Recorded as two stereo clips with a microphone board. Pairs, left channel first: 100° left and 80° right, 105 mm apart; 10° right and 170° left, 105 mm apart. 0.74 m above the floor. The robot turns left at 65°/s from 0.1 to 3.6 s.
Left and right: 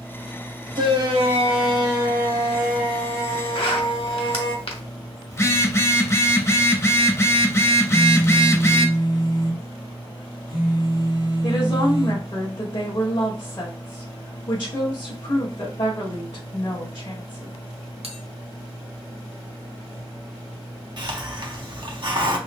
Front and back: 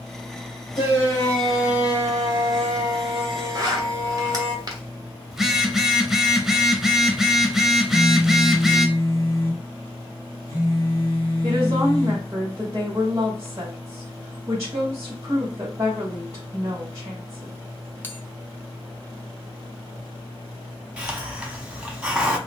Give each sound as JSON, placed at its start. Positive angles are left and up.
{"t": 0.8, "sound": "a shout", "azimuth_deg": -50, "distance_m": 1.9}
{"t": 3.5, "sound": "a zipper", "azimuth_deg": 125, "distance_m": 0.9}
{"t": 5.3, "sound": "a phone buzzing", "azimuth_deg": 90, "distance_m": 0.5}
{"t": 7.9, "sound": "a phone buzzing", "azimuth_deg": 125, "distance_m": 1.8}
{"t": 11.4, "sound": "a woman speaking", "azimuth_deg": 125, "distance_m": 1.5}
{"t": 18.0, "sound": "a bell", "azimuth_deg": -80, "distance_m": 0.7}
{"t": 21.0, "sound": "a hiss", "azimuth_deg": -110, "distance_m": 0.8}